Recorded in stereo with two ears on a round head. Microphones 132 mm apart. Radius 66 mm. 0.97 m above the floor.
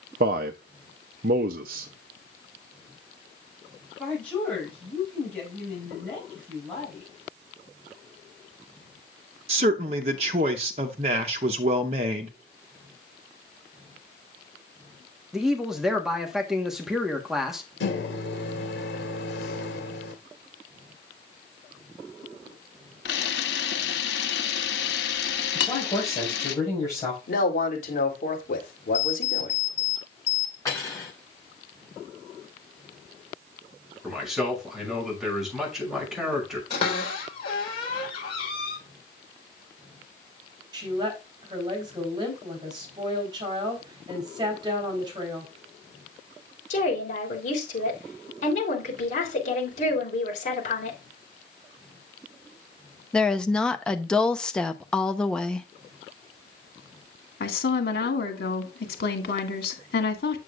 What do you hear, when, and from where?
0.2 s a man speaking: 65° right (ahead or behind), 0.6 m
4.0 s a woman speaking: 10° left (ahead or behind), 5.5 m
9.5 s a man speaking: 45° right (ahead or behind), 0.9 m
15.3 s a man speaking: 5° right (ahead or behind), 1.3 m
17.8 s a microwave: 90° left, 2 m
23.1 s a camera shutter: 85° left, 1.2 m
25.6 s a man speaking: 20° left (ahead or behind), 5.5 m
27.3 s a man speaking: 60° left (ahead or behind), 2.5 m
28.9 s an alarm clock: 75° left (ahead or behind), 2 m
30.6 s cutlery clinking: 20° left (ahead or behind), 7.5 m
34.0 s a man speaking: centre (ahead or behind), 6 m
36.7 s a cupboard door: 40° left (ahead or behind), 4 m
40.7 s a woman speaking: 30° right (ahead or behind), 4 m
46.7 s a woman speaking: 55° left (ahead or behind), 3.5 m
53.1 s a woman speaking: 5° left (ahead or behind), 0.7 m
57.4 s a woman speaking: 70° left (ahead or behind), 1.9 m